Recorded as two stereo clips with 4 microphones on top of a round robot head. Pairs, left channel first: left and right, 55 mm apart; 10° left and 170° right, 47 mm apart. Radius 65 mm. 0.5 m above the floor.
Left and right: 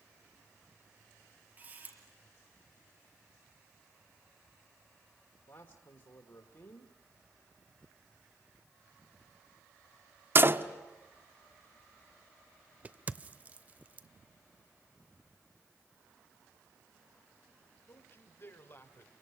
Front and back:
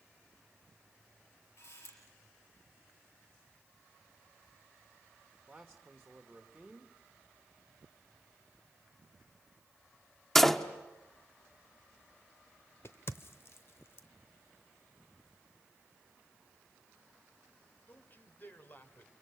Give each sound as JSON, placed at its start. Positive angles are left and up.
{"t": 1.6, "sound": "a camera shutter", "azimuth_deg": -30, "distance_m": 5.5}
{"t": 5.5, "sound": "a man speaking", "azimuth_deg": 110, "distance_m": 1.9}
{"t": 10.3, "sound": "a door slam", "azimuth_deg": -75, "distance_m": 1.0}
{"t": 12.8, "sound": "a crack", "azimuth_deg": -30, "distance_m": 0.9}
{"t": 17.9, "sound": "a man speaking", "azimuth_deg": 55, "distance_m": 3.0}